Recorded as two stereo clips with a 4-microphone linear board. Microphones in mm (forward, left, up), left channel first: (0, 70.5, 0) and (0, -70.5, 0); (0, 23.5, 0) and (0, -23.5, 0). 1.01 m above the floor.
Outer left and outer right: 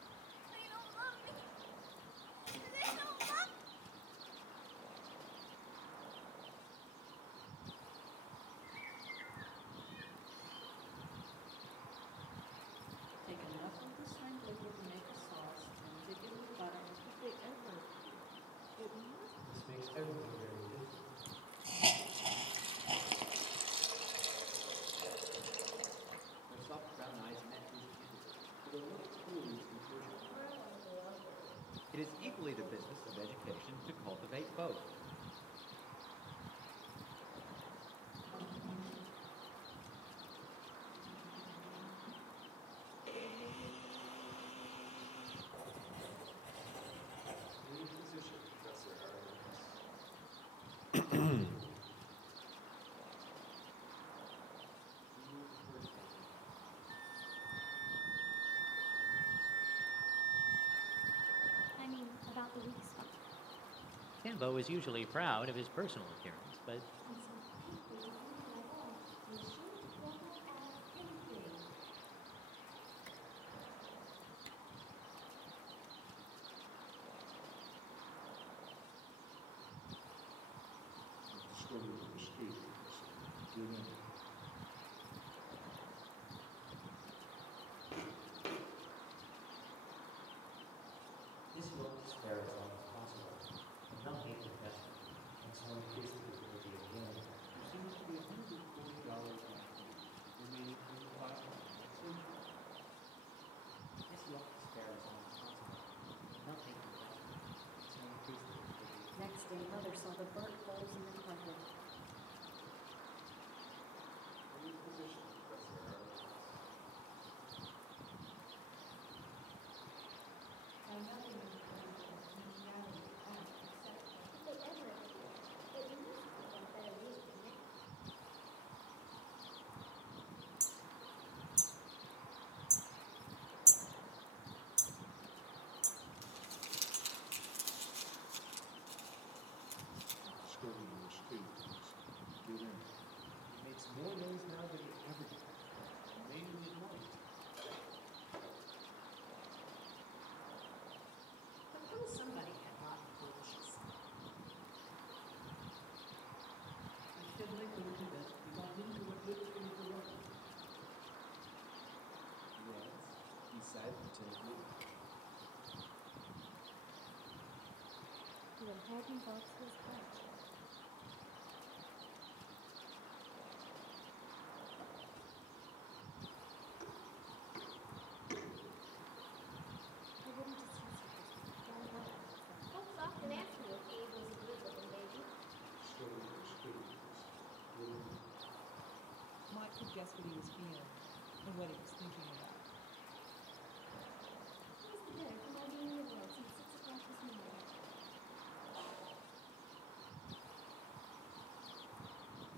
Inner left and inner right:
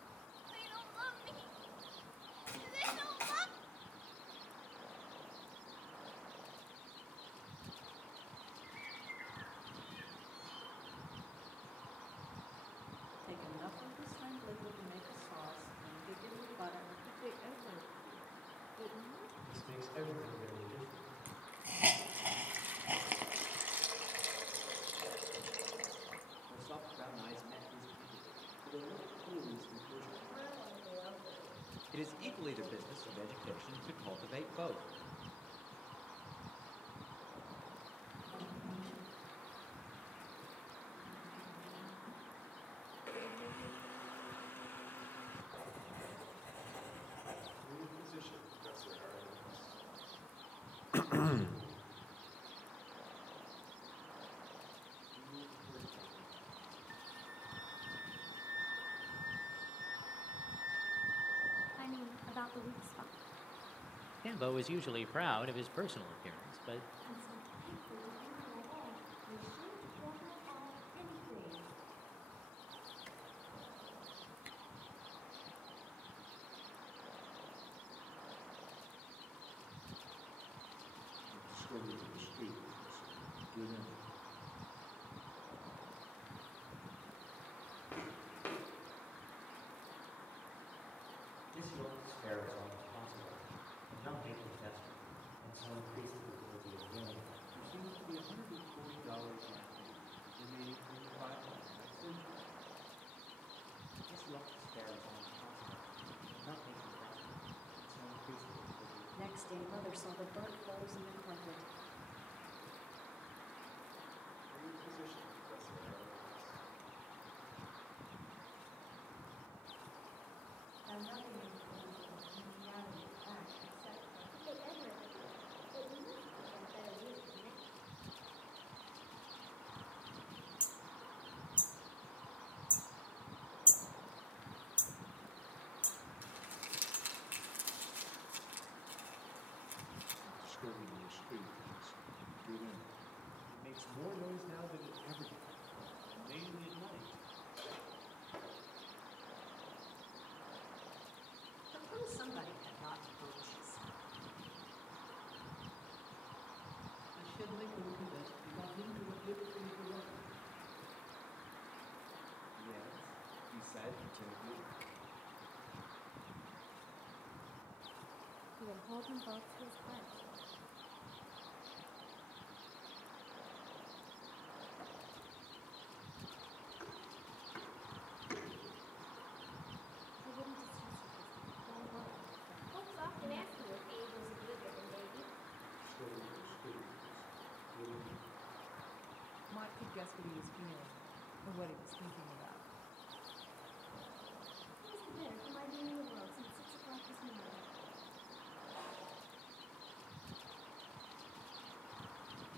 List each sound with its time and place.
0.5 s crying: 20° right (ahead or behind), 0.6 m
2.5 s chopping: 60° left (ahead or behind), 1.5 m
8.6 s a bird: 10° right (ahead or behind), 6.5 m
13.2 s a woman speaking: 75° right (ahead or behind), 2 m
17.1 s a woman speaking: 15° right (ahead or behind), 1.0 m
19.4 s a man speaking: 10° right (ahead or behind), 7 m
21.2 s a hiss: 45° right (ahead or behind), 1.2 m
26.5 s a man speaking: 15° right (ahead or behind), 1.9 m
30.2 s a woman speaking: 75° left (ahead or behind), 4 m
31.9 s a man speaking: 10° right (ahead or behind), 0.7 m
38.2 s a drawer: 10° right (ahead or behind), 5.5 m
43.1 s a blender: 55° left (ahead or behind), 0.5 m
45.5 s writing: 70° left (ahead or behind), 3.5 m
47.6 s a man speaking: 25° left (ahead or behind), 3.5 m
50.9 s throat clearing: 65° left (ahead or behind), 0.5 m
55.1 s a man speaking: centre (ahead or behind), 6 m
56.9 s a flute: 30° right (ahead or behind), 1.0 m
61.8 s a woman speaking: 55° left (ahead or behind), 0.8 m
64.2 s a man speaking: 10° left (ahead or behind), 0.5 m
67.0 s a woman speaking: 80° right, 3 m
73.1 s a clap: 20° left (ahead or behind), 3 m
74.5 s a camera shutter: 40° right (ahead or behind), 1.0 m
81.3 s a man speaking: 80° right, 2 m
87.9 s footsteps: 50° left (ahead or behind), 2.5 m
91.5 s a man speaking: 45° left (ahead or behind), 6.5 m
97.5 s a man speaking: 55° right (ahead or behind), 2.5 m
104.1 s a man speaking: 80° left, 1.1 m
109.2 s a woman speaking: 10° right (ahead or behind), 1.5 m
114.5 s a man speaking: 15° left (ahead or behind), 4 m
120.9 s a woman speaking: 75° left (ahead or behind), 5.5 m
124.3 s a woman speaking: 30° left (ahead or behind), 3 m
130.6 s hammering: 30° right (ahead or behind), 0.6 m
136.2 s crumpling: 50° right (ahead or behind), 2 m
140.2 s a man speaking: 5° right (ahead or behind), 1.1 m
143.5 s a man speaking: 30° right (ahead or behind), 1.7 m
147.6 s dishes clattering: 5° left (ahead or behind), 5.5 m
151.7 s a woman speaking: 85° left, 2.5 m
157.2 s a man speaking: 15° left (ahead or behind), 2.5 m
162.6 s a man speaking: 35° right (ahead or behind), 1.8 m
164.8 s a camera shutter: 65° left (ahead or behind), 4 m
168.6 s a woman speaking: 50° right (ahead or behind), 0.6 m
174.8 s dishes clattering: 70° left (ahead or behind), 4.5 m
180.2 s a woman speaking: 30° right (ahead or behind), 1.7 m
182.7 s a woman speaking: 5° right (ahead or behind), 1.8 m
185.6 s a man speaking: 60° left (ahead or behind), 4.5 m
189.5 s a woman speaking: 50° left (ahead or behind), 0.7 m
194.8 s a woman speaking: 65° left (ahead or behind), 2 m
198.8 s a snare drum: 50° left (ahead or behind), 6.5 m